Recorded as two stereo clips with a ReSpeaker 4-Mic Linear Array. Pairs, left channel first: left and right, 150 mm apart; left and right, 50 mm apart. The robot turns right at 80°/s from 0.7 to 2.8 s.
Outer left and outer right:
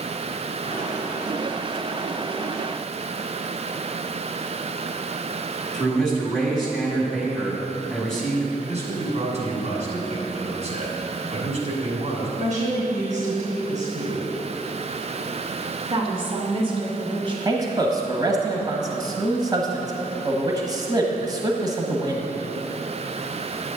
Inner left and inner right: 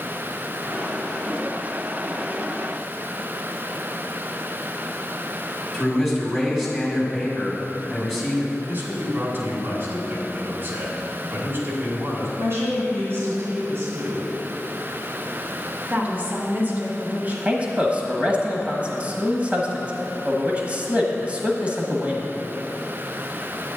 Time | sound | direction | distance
5.7 | a man speaking | 5° left (ahead or behind) | 2.0 m
8.7 | a man speaking | 45° right (ahead or behind) | 2 m
12.4 | a woman speaking | 55° right (ahead or behind) | 2.5 m
15.9 | a woman speaking | 35° right (ahead or behind) | 1.4 m
17.4 | a man speaking | 25° right (ahead or behind) | 1.1 m